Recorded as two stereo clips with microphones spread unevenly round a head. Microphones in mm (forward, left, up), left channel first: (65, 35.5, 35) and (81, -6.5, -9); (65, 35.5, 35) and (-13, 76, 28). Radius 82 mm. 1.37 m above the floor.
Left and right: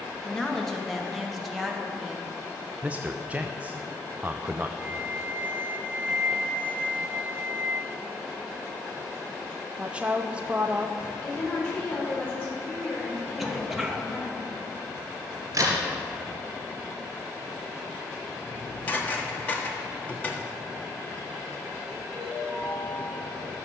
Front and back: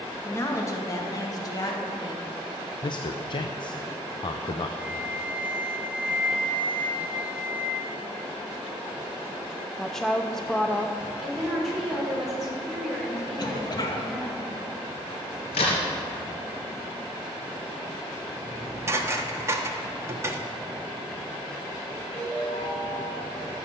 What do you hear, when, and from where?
0.2 s a woman speaking: 35° left, 1.6 m; by 2.3 s 15° left, 3 m
2.8 s a man speaking: 5° left, 0.7 m
4.8 s a flute: 125° right, 0.5 m
9.8 s a woman speaking: 115° right, 0.5 m
11.2 s a woman speaking: 65° left, 5 m
13.4 s a cough: 15° left, 2 m
15.5 s a crack: 55° right, 3.5 m
18.4 s dishes clattering: 95° left, 1.5 m
22.1 s a ringtone: 55° left, 4 m